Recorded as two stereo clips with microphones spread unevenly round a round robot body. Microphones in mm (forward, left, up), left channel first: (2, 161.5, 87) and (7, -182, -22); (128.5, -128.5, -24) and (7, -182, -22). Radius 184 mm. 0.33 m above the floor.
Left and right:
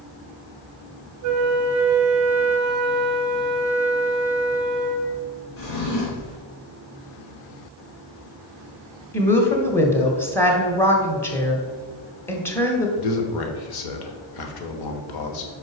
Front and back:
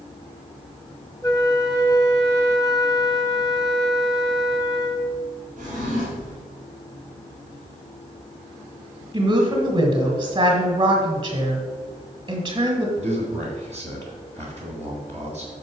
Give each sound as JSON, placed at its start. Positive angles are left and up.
{"t": 1.2, "sound": "a flute", "azimuth_deg": -40, "distance_m": 1.0}
{"t": 5.6, "sound": "a drawer", "azimuth_deg": 110, "distance_m": 3.0}
{"t": 9.1, "sound": "a woman speaking", "azimuth_deg": -160, "distance_m": 1.3}
{"t": 13.0, "sound": "a man speaking", "azimuth_deg": 95, "distance_m": 1.3}